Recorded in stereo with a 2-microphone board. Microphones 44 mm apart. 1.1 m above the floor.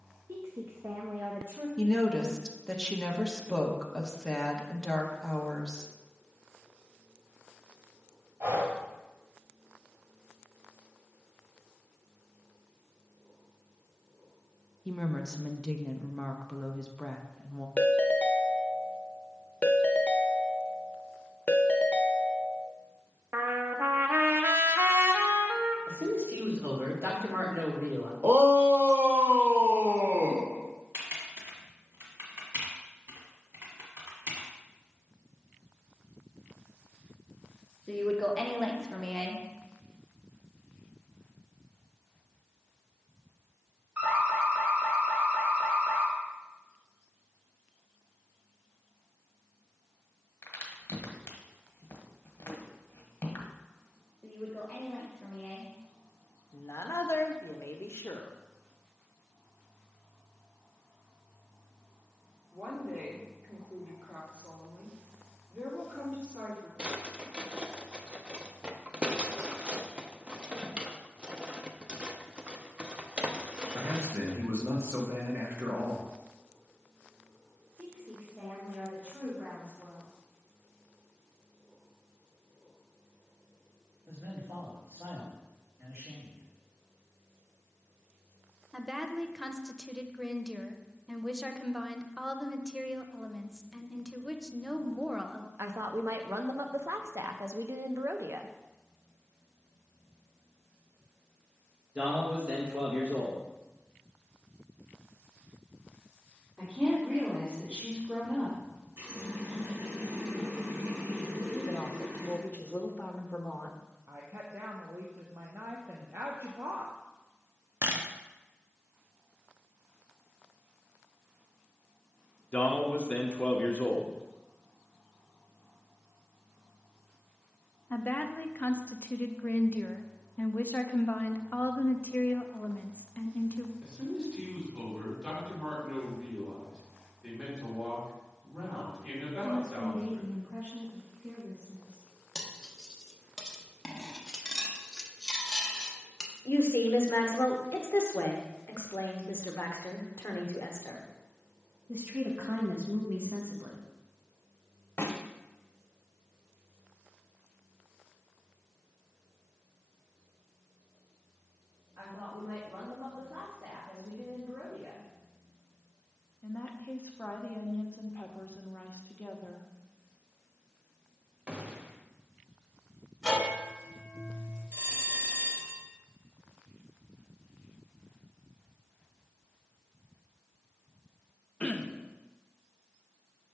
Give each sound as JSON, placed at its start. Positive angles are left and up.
{"t": 0.3, "sound": "a woman speaking", "side_deg": -70, "distance_m": 0.8}
{"t": 1.8, "sound": "a woman speaking", "side_deg": 5, "distance_m": 0.9}
{"t": 8.4, "sound": "breathing", "side_deg": -60, "distance_m": 1.9}
{"t": 14.8, "sound": "a woman speaking", "side_deg": 15, "distance_m": 0.6}
{"t": 17.8, "sound": "a ringtone", "side_deg": 30, "distance_m": 0.5}
{"t": 23.3, "sound": "a trumpet", "side_deg": -50, "distance_m": 0.6}
{"t": 25.9, "sound": "a man speaking", "side_deg": -65, "distance_m": 1.8}
{"t": 28.2, "sound": "a shout", "side_deg": -50, "distance_m": 1.3}
{"t": 30.9, "sound": "typing on a keyboard", "side_deg": -55, "distance_m": 1.5}
{"t": 37.9, "sound": "a woman speaking", "side_deg": 10, "distance_m": 1.1}
{"t": 44.0, "sound": "an alarm", "side_deg": -35, "distance_m": 1.7}
{"t": 50.4, "sound": "a crack", "side_deg": 55, "distance_m": 1.2}
{"t": 54.2, "sound": "a woman speaking", "side_deg": 15, "distance_m": 1.3}
{"t": 56.5, "sound": "a woman speaking", "side_deg": 75, "distance_m": 0.7}
{"t": 62.5, "sound": "a woman speaking", "side_deg": -25, "distance_m": 2.5}
{"t": 66.8, "sound": "a drawer", "side_deg": -25, "distance_m": 0.5}
{"t": 73.7, "sound": "a man speaking", "side_deg": -60, "distance_m": 1.7}
{"t": 77.8, "sound": "a woman speaking", "side_deg": -40, "distance_m": 3.5}
{"t": 84.1, "sound": "a man speaking", "side_deg": -65, "distance_m": 2.5}
{"t": 88.7, "sound": "a woman speaking", "side_deg": -10, "distance_m": 0.6}
{"t": 95.6, "sound": "a woman speaking", "side_deg": -75, "distance_m": 0.6}
{"t": 102.0, "sound": "a man speaking", "side_deg": -25, "distance_m": 1.3}
{"t": 106.6, "sound": "a woman speaking", "side_deg": -20, "distance_m": 3.0}
{"t": 109.0, "sound": "a running tap", "side_deg": -70, "distance_m": 2.5}
{"t": 111.4, "sound": "a woman speaking", "side_deg": 30, "distance_m": 1.0}
{"t": 114.1, "sound": "a woman speaking", "side_deg": -65, "distance_m": 0.8}
{"t": 117.8, "sound": "a camera shutter", "side_deg": -55, "distance_m": 0.7}
{"t": 122.5, "sound": "a man speaking", "side_deg": 30, "distance_m": 0.7}
{"t": 127.9, "sound": "a woman speaking", "side_deg": 35, "distance_m": 0.5}
{"t": 133.8, "sound": "a man speaking", "side_deg": -15, "distance_m": 2.5}
{"t": 139.4, "sound": "a woman speaking", "side_deg": -20, "distance_m": 1.3}
{"t": 142.3, "sound": "cutlery clinking", "side_deg": 5, "distance_m": 0.9}
{"t": 146.4, "sound": "a woman speaking", "side_deg": 60, "distance_m": 0.9}
{"t": 151.9, "sound": "a woman speaking", "side_deg": -50, "distance_m": 1.1}
{"t": 155.0, "sound": "a snare drum", "side_deg": 65, "distance_m": 1.1}
{"t": 162.0, "sound": "a woman speaking", "side_deg": -55, "distance_m": 2.0}
{"t": 166.4, "sound": "a woman speaking", "side_deg": 35, "distance_m": 0.8}
{"t": 171.5, "sound": "a gunshot", "side_deg": -25, "distance_m": 0.9}
{"t": 173.2, "sound": "a bell", "side_deg": -10, "distance_m": 3.0}
{"t": 174.7, "sound": "a bell", "side_deg": -45, "distance_m": 1.1}
{"t": 181.6, "sound": "throat clearing", "side_deg": 25, "distance_m": 0.5}